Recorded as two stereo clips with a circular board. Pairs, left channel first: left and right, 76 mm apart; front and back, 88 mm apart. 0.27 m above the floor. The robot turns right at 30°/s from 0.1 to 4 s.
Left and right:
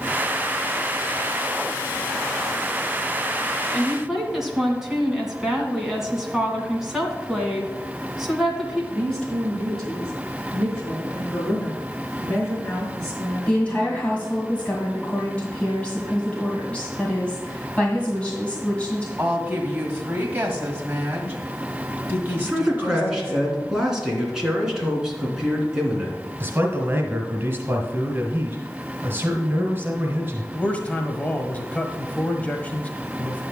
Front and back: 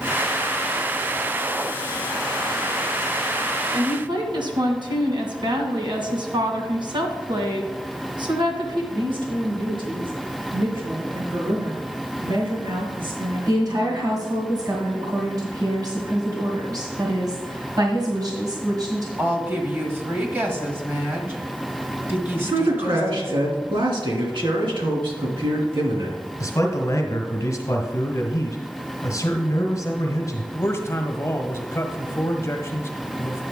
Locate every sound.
3.7 s a woman speaking: straight behind, 1.8 m; by 8.8 s 170° right, 1.8 m
8.9 s a woman speaking: 175° left, 4 m
13.5 s a woman speaking: 160° left, 2 m
19.2 s a woman speaking: 135° right, 1.5 m
22.4 s a man speaking: 170° right, 2.5 m
26.4 s a man speaking: 40° right, 1.8 m
30.5 s a man speaking: 30° left, 1.2 m